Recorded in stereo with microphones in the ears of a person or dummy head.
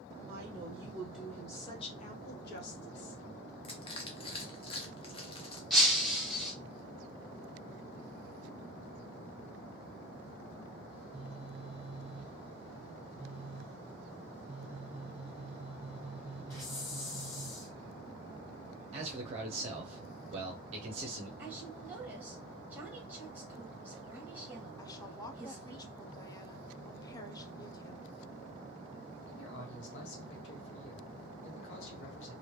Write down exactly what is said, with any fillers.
I know you will do him such ample justice. As for the crowd itself, well, it consisted of... As you will notice, Johnny Chuck's coat was a brownish yellow. I shall walk his feet will Diana, or perish with you. Your audience last some victory for you, and the costume represents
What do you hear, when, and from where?
0.3 s a woman speaking: 35° right (ahead or behind), 1.0 m; by 3.2 s 75° left (ahead or behind), 1.3 m
3.6 s crushing: 30° left (ahead or behind), 0.6 m
5.7 s breaking glass: centre (ahead or behind), 0.9 m
10.9 s a phone buzzing: 10° right (ahead or behind), 0.9 m
16.5 s a hiss: 20° left (ahead or behind), 2 m
18.9 s a man speaking: 40° right (ahead or behind), 0.7 m
21.4 s a woman speaking: 15° right (ahead or behind), 1.5 m
24.8 s a woman speaking: 20° left (ahead or behind), 0.6 m
29.3 s a man speaking: 75° left (ahead or behind), 1.3 m